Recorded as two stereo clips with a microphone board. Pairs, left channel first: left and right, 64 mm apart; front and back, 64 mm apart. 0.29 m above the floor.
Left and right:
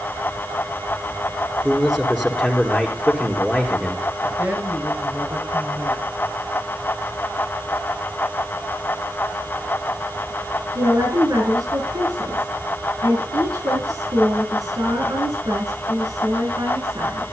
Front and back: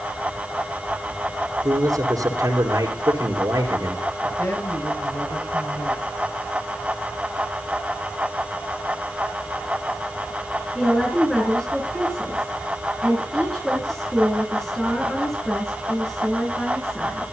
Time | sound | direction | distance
1.5 | a man speaking | 175° right | 4 m
4.4 | a woman speaking | 25° right | 5 m
10.8 | a woman speaking | 80° right | 3.5 m